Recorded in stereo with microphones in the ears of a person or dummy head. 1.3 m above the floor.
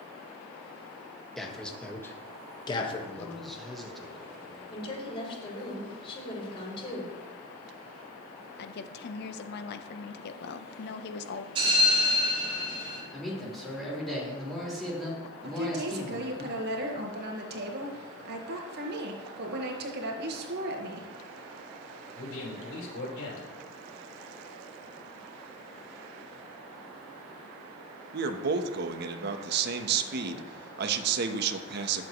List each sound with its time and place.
1.4 s a man speaking: centre (ahead or behind), 1.9 m; by 3.3 s 45° left (ahead or behind), 1.6 m
3.2 s a man speaking: centre (ahead or behind), 1.3 m
4.7 s a woman speaking: 30° left (ahead or behind), 5.5 m
8.6 s a woman speaking: 60° left (ahead or behind), 1.0 m
11.6 s a bell: 30° right (ahead or behind), 5.5 m
13.1 s a man speaking: centre (ahead or behind), 5 m
15.4 s a woman speaking: 55° right (ahead or behind), 1.7 m
22.2 s a man speaking: 75° left (ahead or behind), 4.5 m
28.1 s a man speaking: 60° right (ahead or behind), 1.2 m